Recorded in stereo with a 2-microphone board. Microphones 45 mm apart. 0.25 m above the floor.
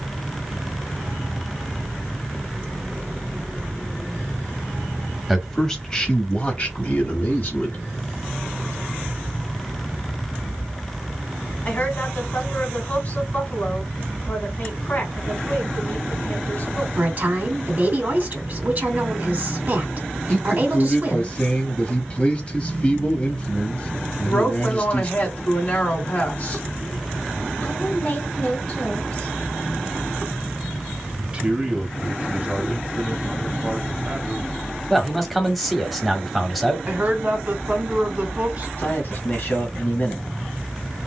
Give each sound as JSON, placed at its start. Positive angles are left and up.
{"t": 5.3, "sound": "a man speaking", "side_deg": 0, "distance_m": 1.0}
{"t": 11.7, "sound": "a woman speaking", "side_deg": 35, "distance_m": 2.0}
{"t": 17.0, "sound": "a woman speaking", "side_deg": -40, "distance_m": 2.0}
{"t": 20.3, "sound": "a man speaking", "side_deg": 30, "distance_m": 1.2}
{"t": 24.3, "sound": "a woman speaking", "side_deg": 45, "distance_m": 1.9}
{"t": 27.6, "sound": "a woman speaking", "side_deg": 20, "distance_m": 1.8}
{"t": 31.2, "sound": "a man speaking", "side_deg": -25, "distance_m": 1.2}
{"t": 34.9, "sound": "a man speaking", "side_deg": 0, "distance_m": 1.0}
{"t": 36.9, "sound": "a woman speaking", "side_deg": -35, "distance_m": 2.5}
{"t": 38.8, "sound": "a man speaking", "side_deg": 45, "distance_m": 1.7}